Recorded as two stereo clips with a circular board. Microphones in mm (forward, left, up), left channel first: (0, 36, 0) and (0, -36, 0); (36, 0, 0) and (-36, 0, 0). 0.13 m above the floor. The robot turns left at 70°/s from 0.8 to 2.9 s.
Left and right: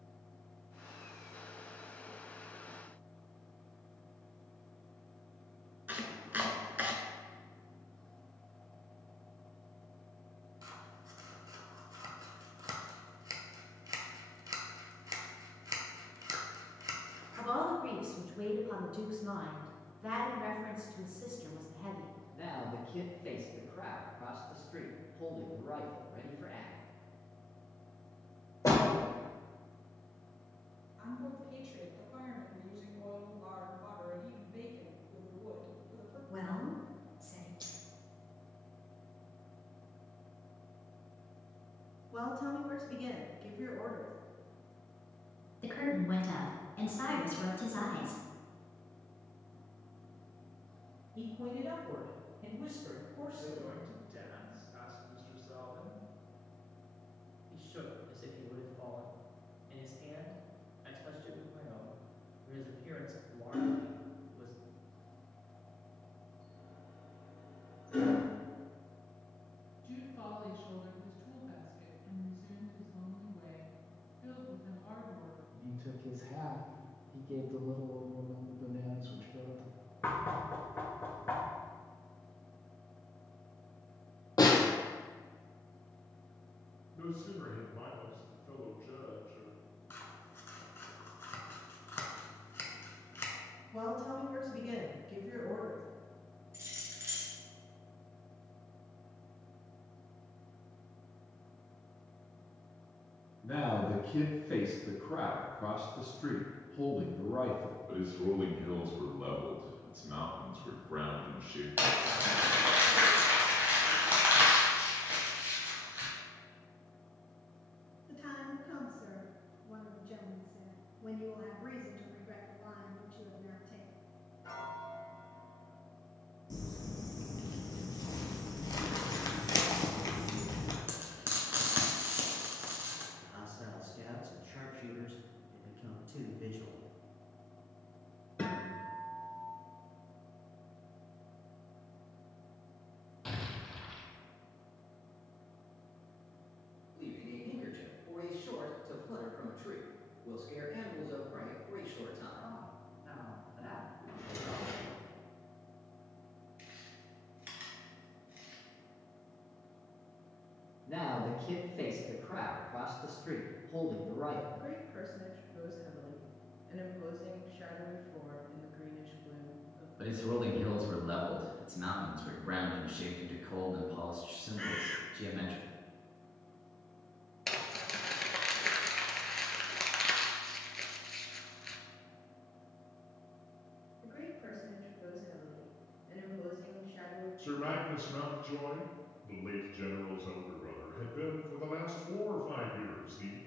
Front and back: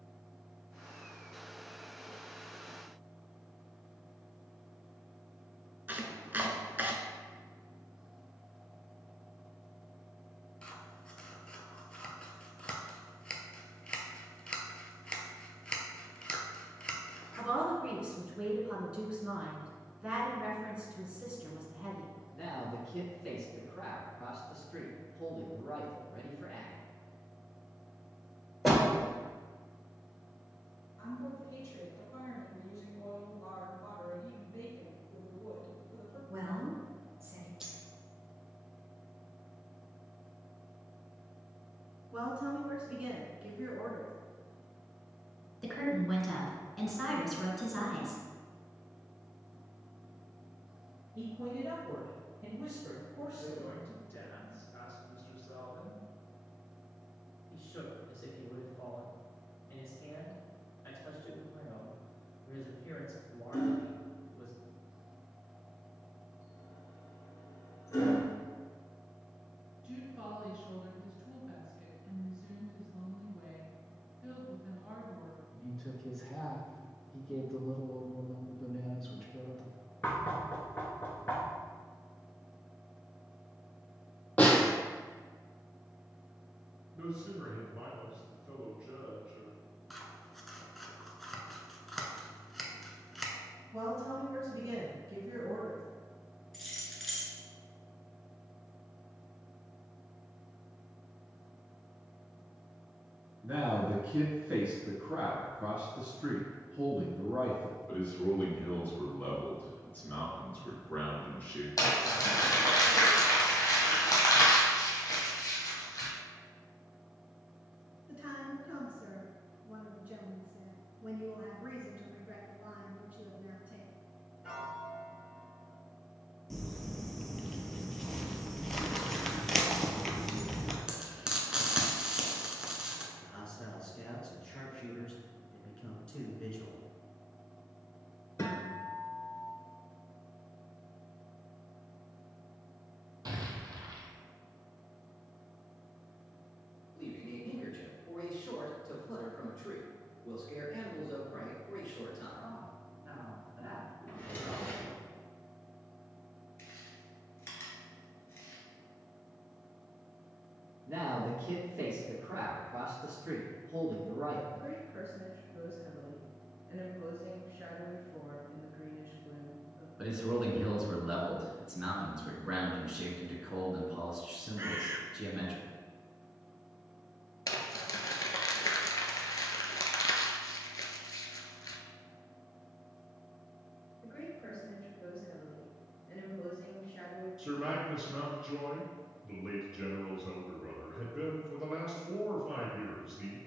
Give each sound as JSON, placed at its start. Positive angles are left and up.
{"t": 5.9, "sound": "chopping", "azimuth_deg": -135, "distance_m": 0.5}
{"t": 10.6, "sound": "scissors", "azimuth_deg": -70, "distance_m": 0.6}
{"t": 17.4, "sound": "a woman speaking", "azimuth_deg": -130, "distance_m": 1.2}
{"t": 22.3, "sound": "a man speaking", "azimuth_deg": 70, "distance_m": 1.3}
{"t": 28.6, "sound": "a door slam", "azimuth_deg": 90, "distance_m": 1.8}
{"t": 31.0, "sound": "a woman speaking", "azimuth_deg": -20, "distance_m": 1.8}
{"t": 36.3, "sound": "a woman speaking", "azimuth_deg": 180, "distance_m": 1.7}
{"t": 37.6, "sound": "a dropped coin", "azimuth_deg": -95, "distance_m": 0.9}
{"t": 42.1, "sound": "a woman speaking", "azimuth_deg": 155, "distance_m": 1.1}
{"t": 45.6, "sound": "a woman speaking", "azimuth_deg": 90, "distance_m": 1.1}
{"t": 51.1, "sound": "a man speaking", "azimuth_deg": -115, "distance_m": 1.8}
{"t": 53.4, "sound": "a woman speaking", "azimuth_deg": -35, "distance_m": 1.5}
{"t": 57.5, "sound": "a man speaking", "azimuth_deg": -20, "distance_m": 1.7}
{"t": 63.5, "sound": "hammering", "azimuth_deg": 25, "distance_m": 1.3}
{"t": 69.8, "sound": "a woman speaking", "azimuth_deg": 115, "distance_m": 1.5}
{"t": 75.5, "sound": "a woman speaking", "azimuth_deg": -80, "distance_m": 1.7}
{"t": 80.0, "sound": "knocking", "azimuth_deg": 50, "distance_m": 1.0}
{"t": 84.4, "sound": "a snare drum", "azimuth_deg": 70, "distance_m": 0.6}
{"t": 87.0, "sound": "a man speaking", "azimuth_deg": 115, "distance_m": 1.7}
{"t": 89.9, "sound": "scissors", "azimuth_deg": 90, "distance_m": 0.7}
{"t": 93.7, "sound": "a woman speaking", "azimuth_deg": -175, "distance_m": 2.0}
{"t": 96.5, "sound": "keys jangling", "azimuth_deg": -85, "distance_m": 0.9}
{"t": 103.4, "sound": "a man speaking", "azimuth_deg": 145, "distance_m": 1.3}
{"t": 107.9, "sound": "a man speaking", "azimuth_deg": -45, "distance_m": 1.8}
{"t": 111.8, "sound": "crumpling", "azimuth_deg": -30, "distance_m": 1.6}
{"t": 118.1, "sound": "a woman speaking", "azimuth_deg": 140, "distance_m": 1.6}
{"t": 124.4, "sound": "a piano", "azimuth_deg": 105, "distance_m": 1.1}
{"t": 126.5, "sound": "crumpling", "azimuth_deg": 85, "distance_m": 0.6}
{"t": 130.9, "sound": "frying", "azimuth_deg": -110, "distance_m": 0.7}
{"t": 133.2, "sound": "a man speaking", "azimuth_deg": -65, "distance_m": 1.2}
{"t": 138.4, "sound": "a guitar", "azimuth_deg": 30, "distance_m": 1.4}
{"t": 143.2, "sound": "an explosion", "azimuth_deg": 180, "distance_m": 0.7}
{"t": 146.9, "sound": "a man speaking", "azimuth_deg": 75, "distance_m": 1.9}
{"t": 152.3, "sound": "a man speaking", "azimuth_deg": -165, "distance_m": 1.9}
{"t": 154.1, "sound": "a drawer", "azimuth_deg": 60, "distance_m": 1.3}
{"t": 156.6, "sound": "chewing", "azimuth_deg": -35, "distance_m": 1.1}
{"t": 160.9, "sound": "a man speaking", "azimuth_deg": 150, "distance_m": 1.8}
{"t": 164.5, "sound": "a woman speaking", "azimuth_deg": -170, "distance_m": 1.3}
{"t": 170.0, "sound": "a man speaking", "azimuth_deg": -120, "distance_m": 1.1}
{"t": 174.6, "sound": "a bird", "azimuth_deg": 165, "distance_m": 0.6}
{"t": 177.5, "sound": "crumpling", "azimuth_deg": 5, "distance_m": 0.5}
{"t": 184.0, "sound": "a woman speaking", "azimuth_deg": 65, "distance_m": 1.9}
{"t": 187.4, "sound": "a man speaking", "azimuth_deg": 105, "distance_m": 1.7}